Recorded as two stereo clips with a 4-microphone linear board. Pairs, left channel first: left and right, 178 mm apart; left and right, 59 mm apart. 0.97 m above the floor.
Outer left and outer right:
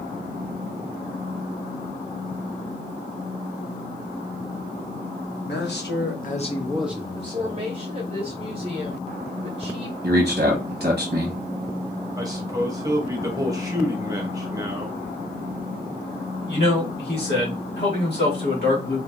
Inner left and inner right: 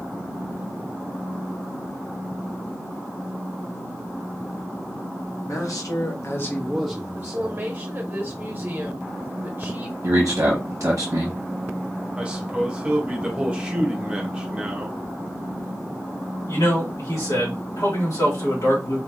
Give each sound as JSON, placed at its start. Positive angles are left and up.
{"t": 5.5, "sound": "a man speaking", "side_deg": 70, "distance_m": 1.2}
{"t": 7.2, "sound": "a woman speaking", "side_deg": -30, "distance_m": 1.0}
{"t": 10.0, "sound": "a man speaking", "side_deg": -55, "distance_m": 0.8}
{"t": 12.2, "sound": "a man speaking", "side_deg": -20, "distance_m": 1.1}
{"t": 16.5, "sound": "a man speaking", "side_deg": 65, "distance_m": 1.9}